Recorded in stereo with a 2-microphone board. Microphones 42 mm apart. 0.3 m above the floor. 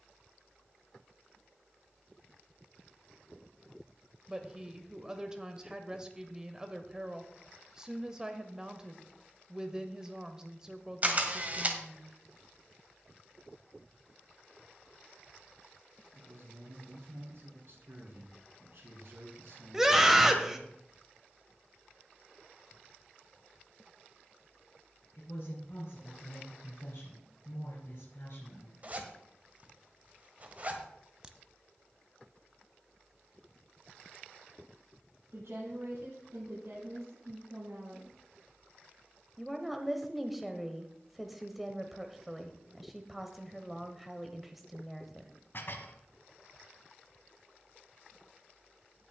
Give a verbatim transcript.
But he, who other times had rescued me in other peril, soon as I had mounted, within his arms encircled and sustained me. It was in one of those moments of obscurity that she observed the scene. It was impossible to make a confession more dispassionate. Degenerated into deadness and formality. You are not listening, Cherie, said Suzanne reproachfully, as she paused in her long, highly interesting narrative.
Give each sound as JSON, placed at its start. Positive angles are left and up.
{"t": 4.3, "sound": "a woman speaking", "side_deg": -15, "distance_m": 1.1}
{"t": 11.0, "sound": "a camera shutter", "side_deg": -35, "distance_m": 1.5}
{"t": 16.1, "sound": "a man speaking", "side_deg": -65, "distance_m": 4.0}
{"t": 19.7, "sound": "a scream", "side_deg": -10, "distance_m": 1.3}
{"t": 25.2, "sound": "a woman speaking", "side_deg": 75, "distance_m": 4.5}
{"t": 28.8, "sound": "a zipper", "side_deg": -35, "distance_m": 1.5}
{"t": 31.2, "sound": "a crack", "side_deg": -20, "distance_m": 0.7}
{"t": 35.3, "sound": "a woman speaking", "side_deg": -70, "distance_m": 6.0}
{"t": 39.4, "sound": "a woman speaking", "side_deg": -5, "distance_m": 1.0}
{"t": 45.5, "sound": "dishes clattering", "side_deg": 55, "distance_m": 1.3}